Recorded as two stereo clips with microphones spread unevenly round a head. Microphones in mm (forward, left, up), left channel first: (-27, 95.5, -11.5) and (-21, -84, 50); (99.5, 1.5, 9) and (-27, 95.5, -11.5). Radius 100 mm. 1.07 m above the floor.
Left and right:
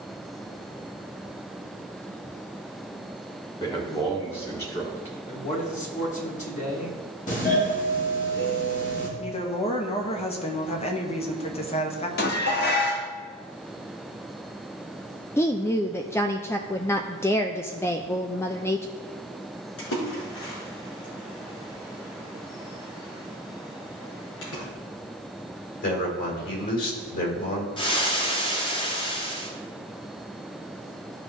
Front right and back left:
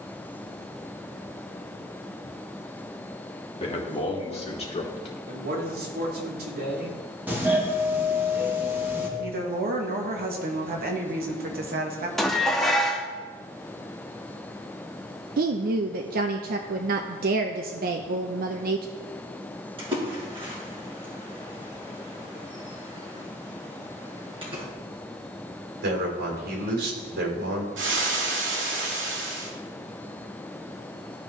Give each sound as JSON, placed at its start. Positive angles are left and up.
{"t": 3.6, "sound": "a man speaking", "azimuth_deg": 20, "distance_m": 1.8}
{"t": 5.3, "sound": "a man speaking", "azimuth_deg": 135, "distance_m": 3.0}
{"t": 7.3, "sound": "a doorbell", "azimuth_deg": 70, "distance_m": 2.0}
{"t": 9.2, "sound": "a woman speaking", "azimuth_deg": 135, "distance_m": 1.6}
{"t": 12.2, "sound": "dishes clattering", "azimuth_deg": 50, "distance_m": 1.2}
{"t": 15.4, "sound": "a woman speaking", "azimuth_deg": 155, "distance_m": 0.5}
{"t": 19.8, "sound": "a splash", "azimuth_deg": 85, "distance_m": 4.5}
{"t": 25.8, "sound": "a man speaking", "azimuth_deg": 130, "distance_m": 4.0}
{"t": 27.8, "sound": "frying", "azimuth_deg": 160, "distance_m": 1.6}